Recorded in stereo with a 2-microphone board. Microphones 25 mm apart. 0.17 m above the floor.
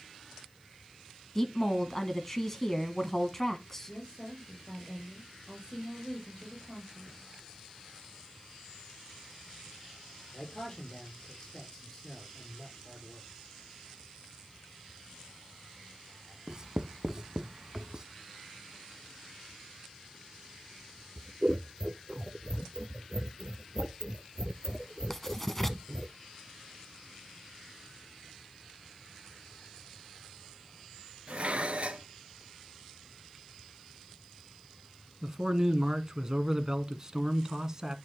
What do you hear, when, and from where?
1.4 s a woman speaking: 10° left (ahead or behind), 1.2 m
3.9 s a woman speaking: 30° left (ahead or behind), 4 m
10.3 s a man speaking: 30° left (ahead or behind), 4 m
16.5 s writing: 30° right (ahead or behind), 0.6 m
21.2 s scissors: 20° right (ahead or behind), 0.7 m
25.1 s writing: 10° left (ahead or behind), 0.8 m
31.3 s dishes clattering: 55° right (ahead or behind), 1.8 m
35.2 s a man speaking: 25° right (ahead or behind), 1.6 m